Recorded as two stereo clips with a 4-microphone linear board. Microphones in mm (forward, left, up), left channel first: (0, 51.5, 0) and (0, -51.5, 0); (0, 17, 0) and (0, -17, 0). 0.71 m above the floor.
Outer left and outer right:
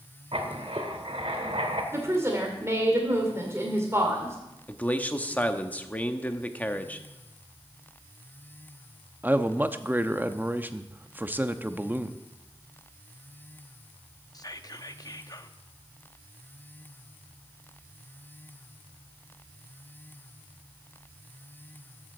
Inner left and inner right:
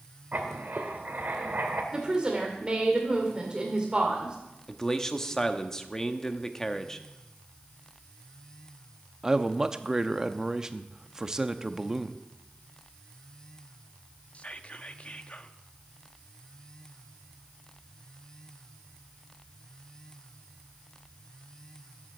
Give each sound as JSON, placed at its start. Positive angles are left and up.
{"t": 0.3, "sound": "writing", "side_deg": -70, "distance_m": 2.0}
{"t": 1.9, "sound": "a woman speaking", "side_deg": -25, "distance_m": 1.9}
{"t": 4.7, "sound": "a man speaking", "side_deg": 15, "distance_m": 0.8}
{"t": 9.2, "sound": "a man speaking", "side_deg": -20, "distance_m": 0.6}
{"t": 14.3, "sound": "whispering", "side_deg": 35, "distance_m": 0.8}